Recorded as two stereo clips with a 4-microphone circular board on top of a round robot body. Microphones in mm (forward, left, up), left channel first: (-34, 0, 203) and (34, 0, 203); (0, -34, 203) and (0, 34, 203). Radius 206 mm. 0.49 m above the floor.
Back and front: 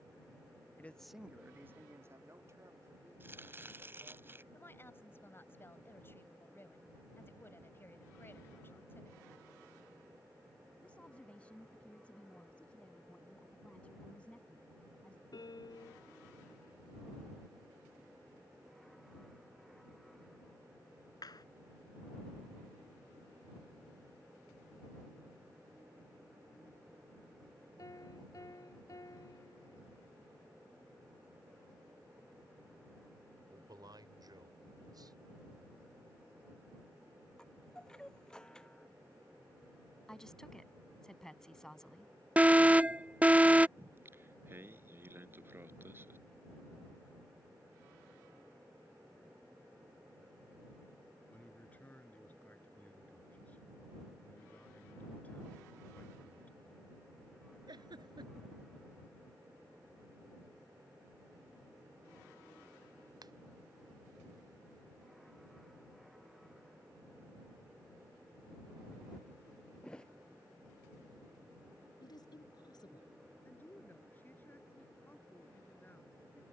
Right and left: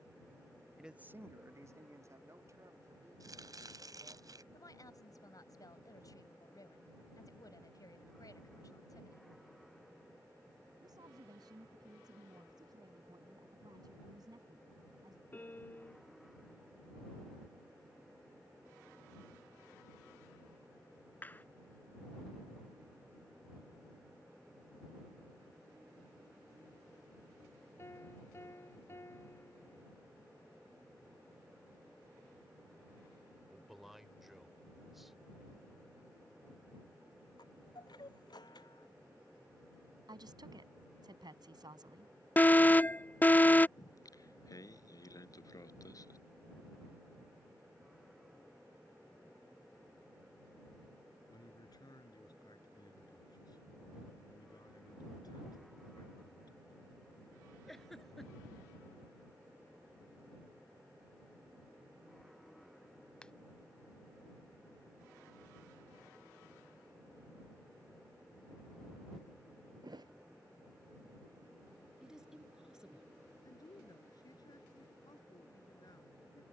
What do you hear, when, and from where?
0.8 s a man speaking: 170° left; by 4.2 s 45° left
3.2 s chopping: 60° left
4.5 s a woman speaking: 120° right
10.8 s a woman speaking: 110° left
15.3 s a piano: 155° right
21.2 s a clap: 155° right
27.8 s a piano: 140° right
33.5 s a man speaking: 5° left
37.4 s a chime: 100° right
40.1 s a woman speaking: 100° left
42.4 s an alarm: 50° right
43.8 s singing: 55° right
51.3 s a man speaking: 110° right
57.7 s a giggle: 5° right
63.2 s a finger snap: 15° right
69.8 s a thud: 105° left
72.0 s a woman speaking: 170° left
73.5 s a woman speaking: 115° right